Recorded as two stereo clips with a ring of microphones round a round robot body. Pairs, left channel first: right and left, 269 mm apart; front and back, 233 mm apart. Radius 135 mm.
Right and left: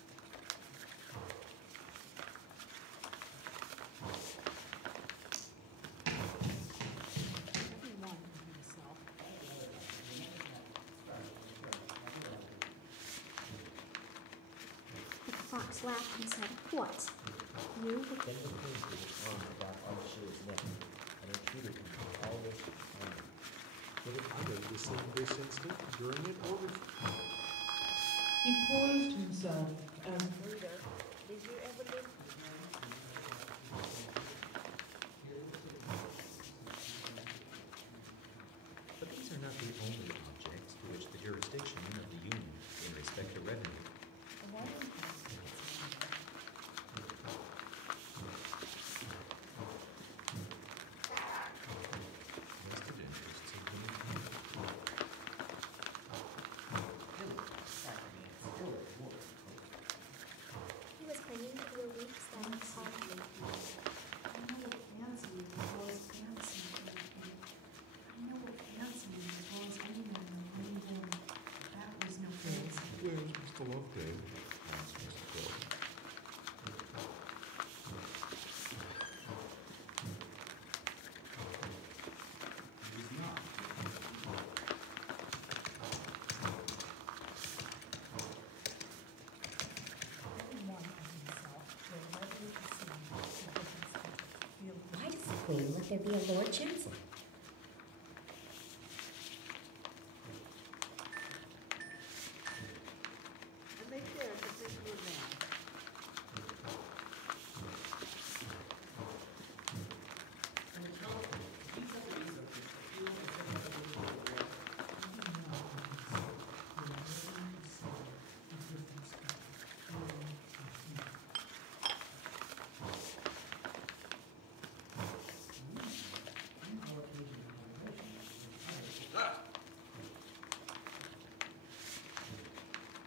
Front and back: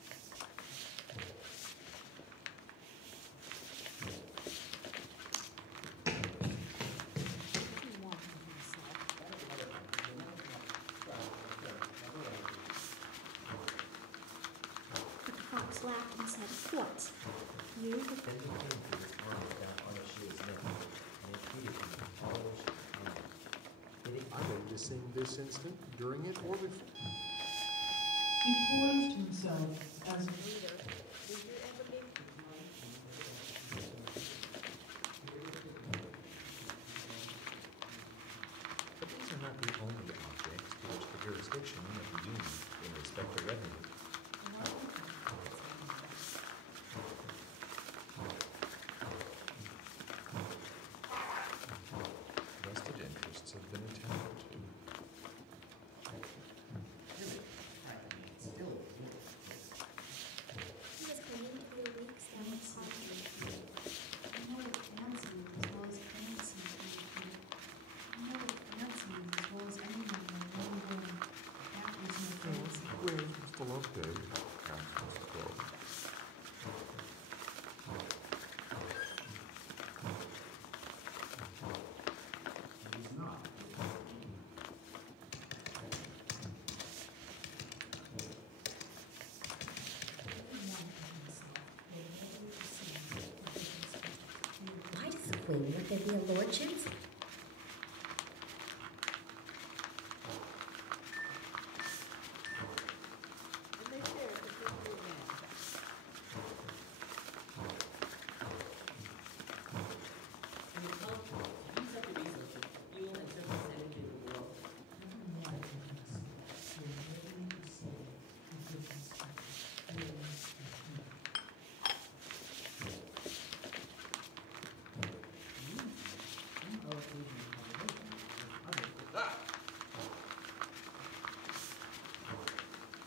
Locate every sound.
5.3 s footsteps: 115° left, 2.5 m; by 7.6 s 90° left, 5.5 m
7.7 s a man speaking: 10° left, 0.9 m
9.2 s a man speaking: 60° left, 6.5 m
15.3 s a woman speaking: 160° right, 0.9 m
18.3 s a man speaking: 25° right, 1.6 m
24.3 s a man speaking: 130° left, 1.1 m
26.9 s a violin: 120° left, 1.1 m
28.4 s a woman speaking: straight ahead, 8.5 m
30.4 s a woman speaking: 5° left, 1.1 m
32.2 s a man speaking: 125° right, 7 m
39.0 s a man speaking: 90° right, 1.4 m
44.4 s a woman speaking: 150° right, 2 m
51.1 s a dog barking: 25° right, 6 m
52.6 s a man speaking: 90° left, 2 m
57.2 s a man speaking: 175° left, 3 m
61.0 s a woman speaking: straight behind, 1.2 m
62.3 s a woman speaking: 10° right, 4.5 m
66.1 s a woman speaking: 130° left, 2.5 m
72.4 s a man speaking: 110° left, 1.5 m
78.9 s a squeak: 20° right, 1.6 m
82.8 s a man speaking: 145° right, 4 m
85.3 s typing on a keyboard: 40° right, 1.5 m
90.4 s a man speaking: 170° right, 2.5 m
94.9 s a woman speaking: 150° left, 1.9 m
101.1 s a microwave: 140° left, 2.5 m
103.8 s a man speaking: 5° right, 1.2 m
110.7 s a man speaking: 45° left, 6.5 m
115.0 s a man speaking: 50° right, 4.5 m
121.3 s dishes clattering: 35° left, 0.6 m
125.6 s a man speaking: 80° left, 4 m
129.1 s a shout: 90° right, 1.1 m